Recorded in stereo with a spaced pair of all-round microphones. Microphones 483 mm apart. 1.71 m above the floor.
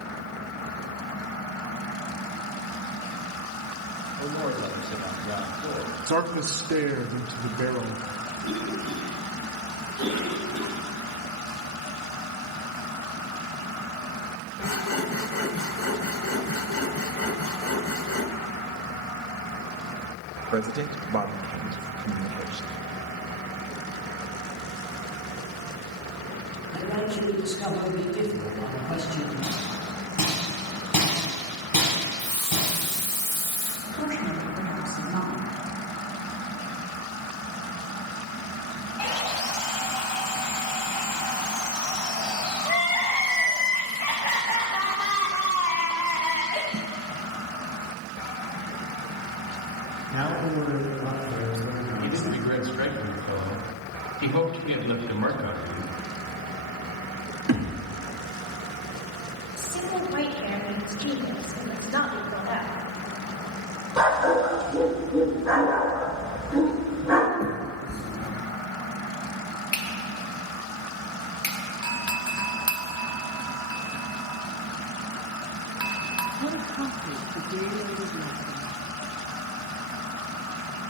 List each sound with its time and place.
4.2 s a man speaking: 60° left (ahead or behind), 1.4 m
6.1 s a man speaking: 55° right (ahead or behind), 0.6 m
8.4 s a cough: 30° right (ahead or behind), 2.0 m
14.6 s sawing: 30° left (ahead or behind), 0.7 m
20.5 s a man speaking: 75° right (ahead or behind), 0.7 m
26.7 s a man speaking: 60° left (ahead or behind), 4.5 m
29.4 s a rattle: 75° left (ahead or behind), 5 m
32.2 s a hiss: 60° left (ahead or behind), 4.5 m
33.8 s a woman speaking: 85° right, 3 m
39.0 s sawing: 60° left (ahead or behind), 0.9 m
42.6 s crying: 15° left (ahead or behind), 2.5 m
46.7 s a snare drum: 20° right (ahead or behind), 0.5 m
50.1 s a man speaking: 85° right, 2.5 m
52.0 s a man speaking: 55° left (ahead or behind), 1.6 m
57.5 s a thud: 55° right (ahead or behind), 2 m
59.6 s a woman speaking: 30° left (ahead or behind), 3 m
64.0 s a dog barking: 10° right (ahead or behind), 1.5 m
67.4 s a finger snap: 20° left (ahead or behind), 1.1 m
71.8 s a doorbell: 10° right (ahead or behind), 0.7 m
76.4 s a woman speaking: 30° right (ahead or behind), 0.6 m